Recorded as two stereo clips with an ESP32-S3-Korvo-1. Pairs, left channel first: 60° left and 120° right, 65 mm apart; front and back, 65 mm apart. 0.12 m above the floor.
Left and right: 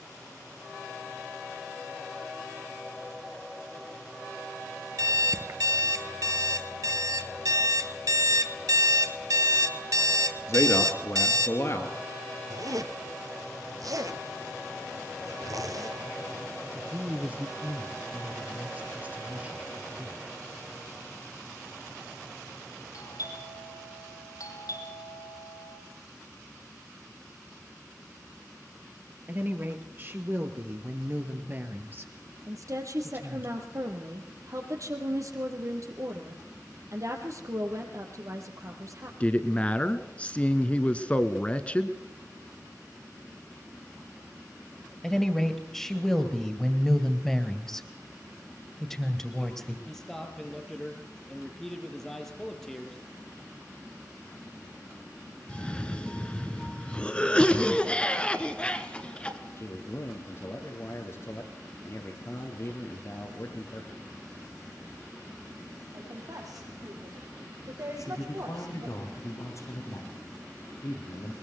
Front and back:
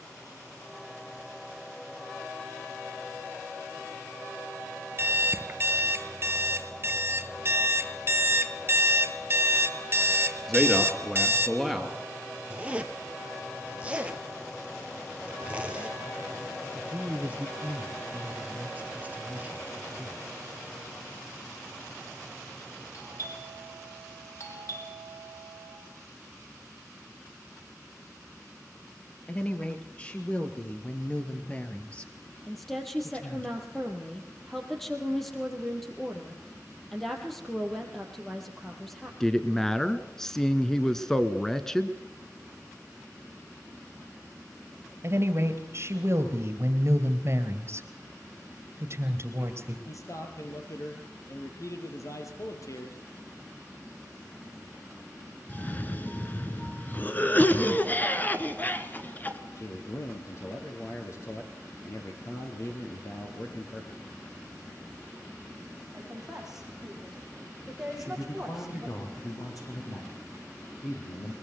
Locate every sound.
5.0 s an alarm clock: 135° right, 0.8 m
10.5 s a man speaking: 85° left, 2.5 m
12.5 s a zipper: 110° right, 1.7 m
16.7 s a man speaking: 155° right, 1.7 m
22.9 s a doorbell: 40° left, 6 m
29.3 s a woman speaking: 65° right, 2.5 m
32.5 s a woman speaking: 85° right, 3.5 m
39.2 s a woman speaking: 65° left, 1.1 m
45.0 s a woman speaking: 145° left, 2 m
49.9 s a man speaking: 25° right, 2.5 m
55.5 s a cough: 10° left, 1.6 m
59.6 s a man speaking: 25° left, 2.5 m
65.9 s a woman speaking: 95° right, 6.5 m
68.0 s a man speaking: 25° left, 6 m